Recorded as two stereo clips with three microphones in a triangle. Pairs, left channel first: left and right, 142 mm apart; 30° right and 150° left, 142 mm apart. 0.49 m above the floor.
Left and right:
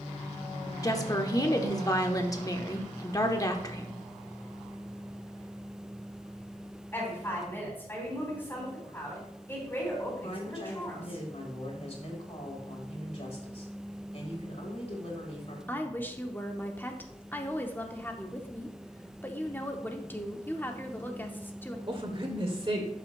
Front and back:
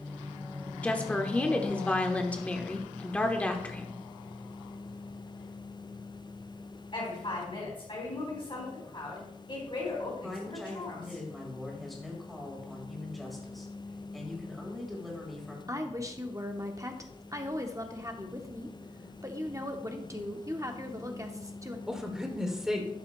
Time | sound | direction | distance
0.8 | a woman speaking | 45° left | 0.9 m
6.9 | a woman speaking | 15° left | 3.5 m
10.2 | a woman speaking | 60° left | 2.5 m
15.7 | a woman speaking | 140° left | 0.8 m
21.9 | a woman speaking | 125° right | 1.4 m